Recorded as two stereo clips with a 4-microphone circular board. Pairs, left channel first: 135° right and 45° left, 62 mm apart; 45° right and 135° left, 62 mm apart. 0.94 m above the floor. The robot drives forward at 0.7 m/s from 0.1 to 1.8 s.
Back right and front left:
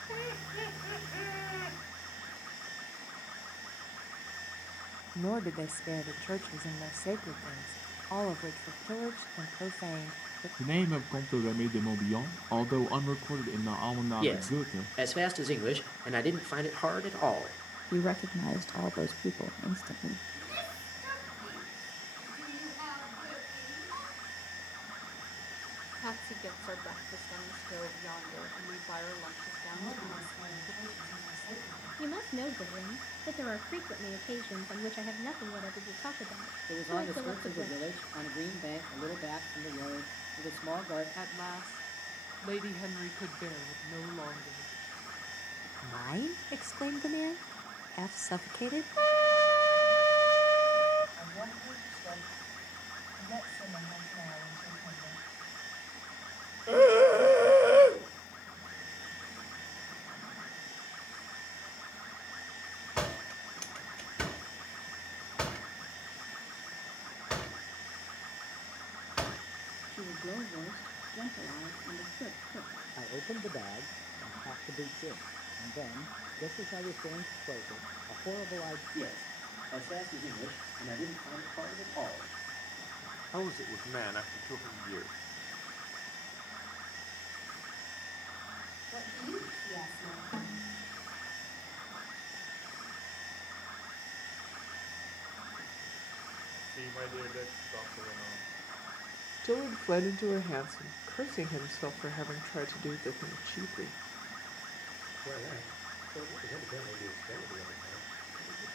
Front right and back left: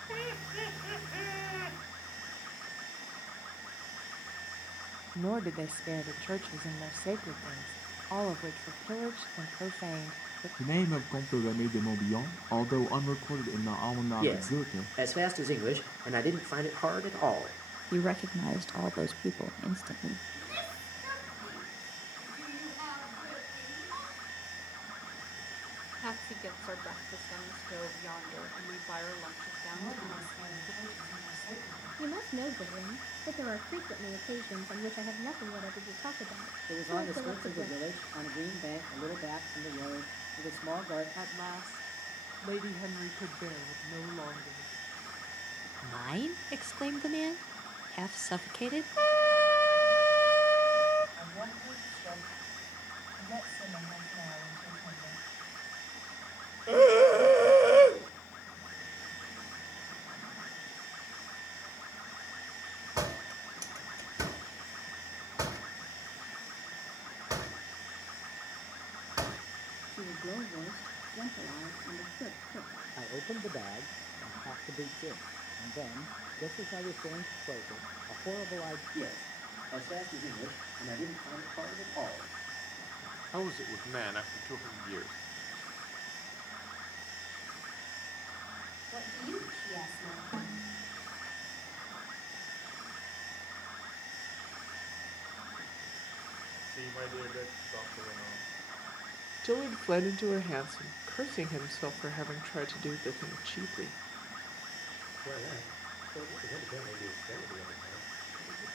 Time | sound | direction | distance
0.1 | laughter | 140° right | 4.5 m
5.2 | a woman speaking | 165° right | 0.5 m
10.6 | a man speaking | 30° right | 0.5 m
14.2 | a man speaking | 135° left | 1.2 m
17.9 | a woman speaking | 140° right | 0.6 m
20.4 | a shout | 90° left | 5 m
26.0 | a woman speaking | 120° right | 1.6 m
29.7 | a woman speaking | 110° right | 8 m
32.0 | a woman speaking | 155° left | 0.7 m
36.7 | a man speaking | 170° left | 1.6 m
41.1 | a woman speaking | 150° left | 1.0 m
45.8 | a woman speaking | 120° right | 0.5 m
49.0 | a trumpet | 95° right | 0.8 m
51.2 | a woman speaking | 165° right | 5.5 m
56.7 | a scream | 105° left | 4 m
63.0 | a door slam | 150° left | 2.5 m
69.9 | a woman speaking | 90° right | 2 m
73.0 | a man speaking | 115° right | 0.5 m
78.9 | a man speaking | straight behind | 2.5 m
83.3 | a man speaking | 145° right | 0.9 m
88.9 | a woman speaking | 135° right | 6 m
90.3 | a snare drum | straight behind | 4 m
96.7 | a man speaking | 105° left | 2.5 m
99.4 | a woman speaking | 125° right | 0.9 m
105.2 | a man speaking | 95° right | 3 m